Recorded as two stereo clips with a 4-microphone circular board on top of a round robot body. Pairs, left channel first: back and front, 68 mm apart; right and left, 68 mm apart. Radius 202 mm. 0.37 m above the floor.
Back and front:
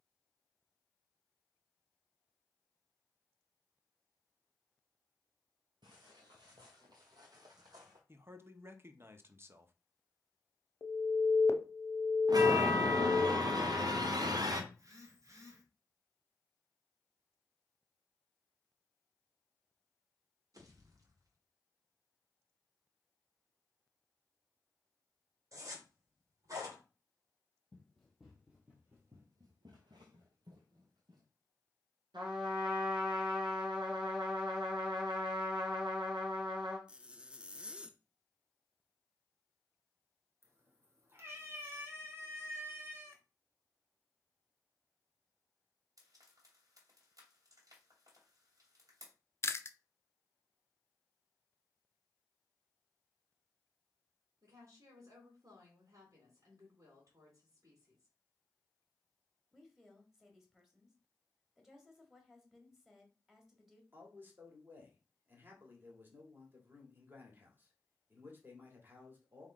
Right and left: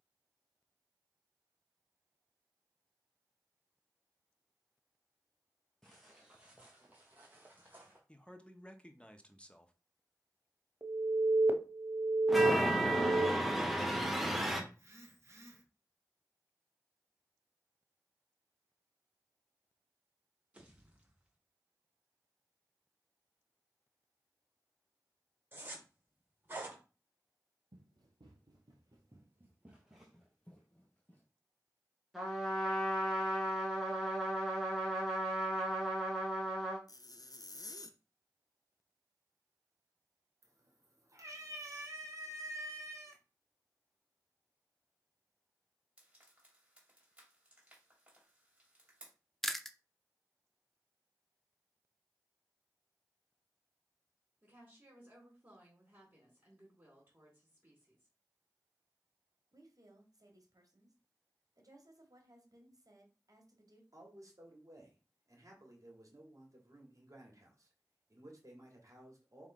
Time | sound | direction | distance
5.8 | footsteps | 5° right | 0.5 m
8.1 | a man speaking | 25° right | 1.0 m
10.8 | an alarm | 145° left | 0.9 m
12.3 | a chime | straight ahead | 1.1 m
14.7 | a phone buzzing | 40° left | 1.2 m
20.5 | a pop | 20° left | 1.8 m
25.5 | a zipper | 35° left | 2.5 m
27.7 | running footsteps | 95° left | 1.5 m
32.1 | a trumpet | straight ahead | 1.4 m
36.9 | a zipper | 75° right | 0.6 m
40.4 | a cat meowing | 55° left | 1.3 m
46.0 | frying | 20° left | 2.5 m
49.4 | chewing | 175° right | 0.7 m
54.4 | a woman speaking | 30° left | 2.5 m
59.5 | a woman speaking | 85° left | 1.9 m
63.9 | a man speaking | 60° left | 2.0 m